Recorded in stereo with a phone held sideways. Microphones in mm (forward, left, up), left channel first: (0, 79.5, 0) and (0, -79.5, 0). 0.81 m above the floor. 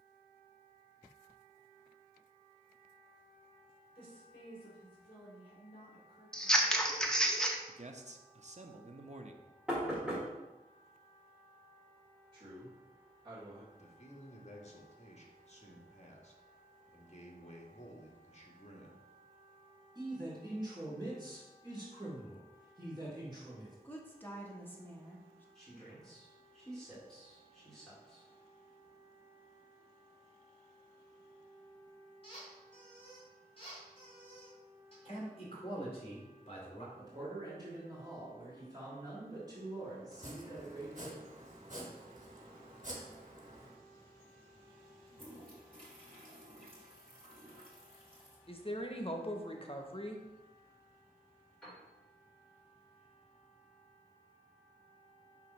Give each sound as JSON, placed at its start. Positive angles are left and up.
{"t": 4.0, "sound": "a woman speaking", "side_deg": 35, "distance_m": 3.0}
{"t": 6.3, "sound": "scissors", "side_deg": 5, "distance_m": 0.7}
{"t": 7.7, "sound": "a man speaking", "side_deg": -45, "distance_m": 0.6}
{"t": 9.7, "sound": "knocking", "side_deg": -5, "distance_m": 1.6}
{"t": 12.3, "sound": "a man speaking", "side_deg": -40, "distance_m": 2.0}
{"t": 13.7, "sound": "a man speaking", "side_deg": 45, "distance_m": 1.2}
{"t": 19.9, "sound": "a man speaking", "side_deg": -25, "distance_m": 1.9}
{"t": 23.8, "sound": "a woman speaking", "side_deg": 10, "distance_m": 1.2}
{"t": 25.6, "sound": "a man speaking", "side_deg": 5, "distance_m": 1.7}
{"t": 32.2, "sound": "a squeak", "side_deg": 35, "distance_m": 2.5}
{"t": 35.0, "sound": "a man speaking", "side_deg": 40, "distance_m": 3.0}
{"t": 37.0, "sound": "a man speaking", "side_deg": -25, "distance_m": 1.9}
{"t": 40.1, "sound": "chopping", "side_deg": -50, "distance_m": 1.4}
{"t": 45.1, "sound": "a toilet flushing", "side_deg": -65, "distance_m": 2.0}
{"t": 48.5, "sound": "a woman speaking", "side_deg": 35, "distance_m": 0.7}
{"t": 51.6, "sound": "a piano", "side_deg": 5, "distance_m": 2.5}